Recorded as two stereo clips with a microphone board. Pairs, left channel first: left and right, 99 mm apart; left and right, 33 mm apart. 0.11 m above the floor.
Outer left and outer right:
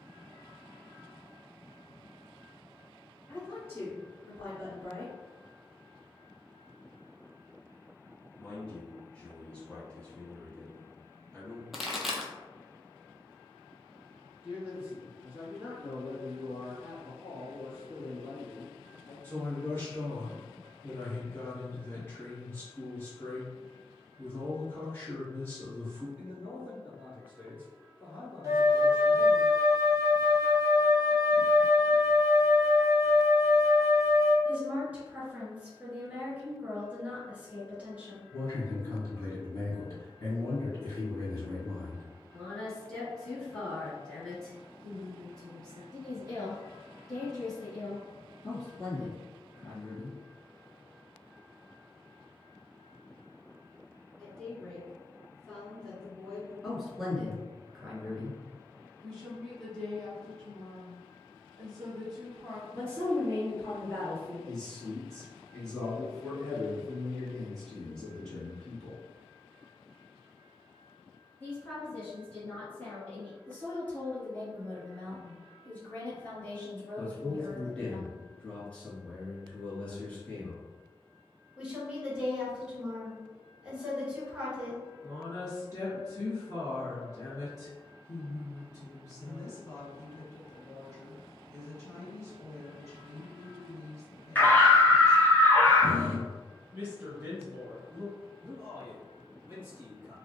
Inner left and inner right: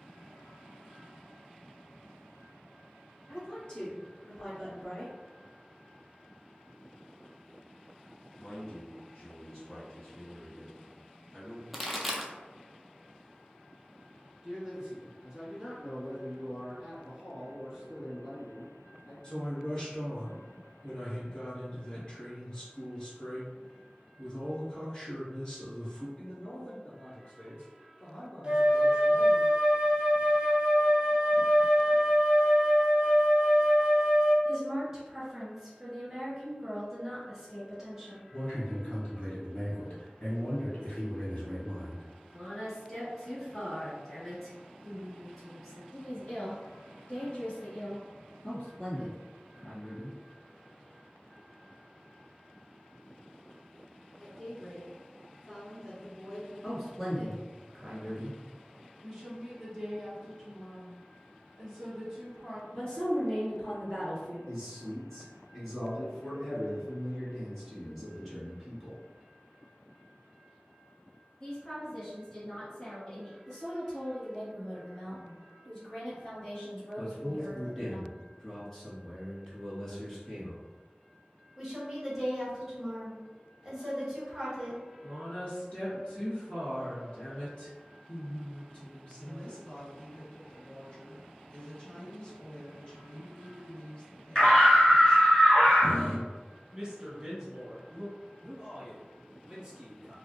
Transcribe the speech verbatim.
I'd like to, replied Button-Bright. Mind you, Julian sparked his finger again. I will. Dear Lindsay, as I do not know whether you are at the hall or still in London. So I rushed on when I had got into that training school scrape with all the cocksureness of the food in the northern Atlantic states. The highlands His marked preference for the American girl did not escape attention. Washington contemplated the banquet and wondered if he were in his right mind. On a step too far, damn it. He murmured to himself. He is ill, dangerously ill. How splendid, cried Ruby. At daybreak, found that the boy... Oh, splendid, cried Ruby. We shall meet the day after tomorrow. And so the two part... But some remain upon the battlefield. Is sweets, exalted forever familiar dance tunes of the German people. These propositions did not sound any. The soil told of the neighborhood of the mountain, whose granite foundations rose from the earth. Dinner dropped somewhere into a lesser scale. We shall meet the day after tomorrow, and so the two parted. On a step too far, damn it. He murmured to himself. In this thought he picked up the larger, is a Chinese whale which immediately believes the Mister Dinsmore, look, look all you, Winsky.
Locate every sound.
3.3 s a woman speaking: 25° left (ahead or behind), 1.6 m
8.4 s a man speaking: 15° left (ahead or behind), 2.0 m
11.7 s a pop: 5° right (ahead or behind), 0.5 m
14.4 s a man speaking: 15° right (ahead or behind), 2.0 m
19.2 s a man speaking: 25° left (ahead or behind), 1.6 m
26.2 s a man speaking: 25° left (ahead or behind), 1.6 m
28.4 s a flute: 30° right (ahead or behind), 0.5 m
34.5 s a woman speaking: 15° right (ahead or behind), 1.3 m
38.3 s a man speaking: 40° left (ahead or behind), 1.7 m
42.3 s a woman speaking: 10° left (ahead or behind), 1.5 m
45.9 s a woman speaking: 40° left (ahead or behind), 1.5 m
48.4 s a man speaking: 40° left (ahead or behind), 1.7 m
54.2 s a woman speaking: 10° left (ahead or behind), 1.8 m
56.6 s a man speaking: centre (ahead or behind), 1.1 m
59.0 s a woman speaking: 10° left (ahead or behind), 1.3 m
62.7 s a woman speaking: 25° left (ahead or behind), 1.6 m
64.5 s a man speaking: 10° left (ahead or behind), 1.4 m
71.4 s a woman speaking: 15° left (ahead or behind), 1.1 m
73.5 s a woman speaking: 15° left (ahead or behind), 1.8 m
77.0 s a man speaking: 15° left (ahead or behind), 1.2 m
81.6 s a woman speaking: 15° right (ahead or behind), 1.3 m
85.0 s a woman speaking: 35° left (ahead or behind), 1.9 m
89.2 s a woman speaking: 30° left (ahead or behind), 1.9 m
94.3 s a scream: 20° left (ahead or behind), 1.3 m
96.7 s a woman speaking: 25° right (ahead or behind), 1.1 m
98.4 s a man speaking: 25° right (ahead or behind), 1.5 m